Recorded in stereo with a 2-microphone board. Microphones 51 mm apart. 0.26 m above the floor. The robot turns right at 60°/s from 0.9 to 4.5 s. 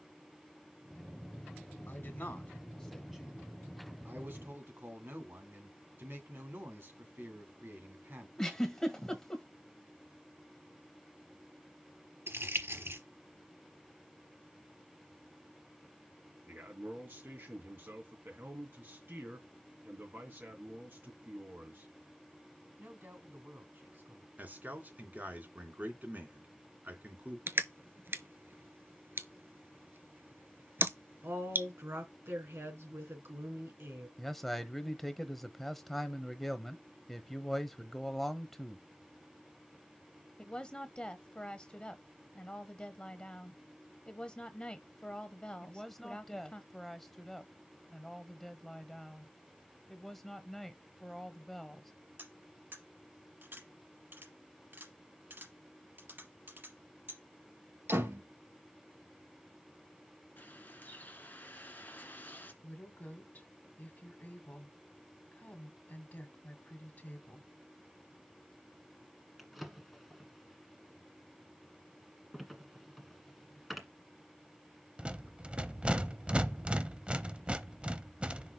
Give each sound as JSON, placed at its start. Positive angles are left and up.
{"t": 1.9, "sound": "a man speaking", "azimuth_deg": 110, "distance_m": 2.5}
{"t": 8.4, "sound": "a giggle", "side_deg": 10, "distance_m": 1.7}
{"t": 12.3, "sound": "crumpling", "side_deg": -55, "distance_m": 4.5}
{"t": 16.5, "sound": "a man speaking", "side_deg": -50, "distance_m": 2.5}
{"t": 22.8, "sound": "a woman speaking", "side_deg": -45, "distance_m": 2.0}
{"t": 24.4, "sound": "a man speaking", "side_deg": -40, "distance_m": 3.0}
{"t": 27.5, "sound": "crushing", "side_deg": -55, "distance_m": 0.7}
{"t": 31.2, "sound": "a woman speaking", "side_deg": -65, "distance_m": 3.5}
{"t": 34.2, "sound": "a man speaking", "side_deg": 0, "distance_m": 0.9}
{"t": 40.4, "sound": "a woman speaking", "side_deg": 20, "distance_m": 1.0}
{"t": 45.6, "sound": "a woman speaking", "side_deg": 5, "distance_m": 1.0}
{"t": 52.2, "sound": "cutlery clinking", "side_deg": -50, "distance_m": 3.0}
{"t": 57.9, "sound": "a door slam", "side_deg": -65, "distance_m": 3.0}
{"t": 60.4, "sound": "a bird", "side_deg": 45, "distance_m": 1.5}
{"t": 62.6, "sound": "a woman speaking", "side_deg": 40, "distance_m": 1.9}
{"t": 69.4, "sound": "a drawer", "side_deg": -5, "distance_m": 1.6}
{"t": 75.0, "sound": "a rattle", "side_deg": -25, "distance_m": 0.6}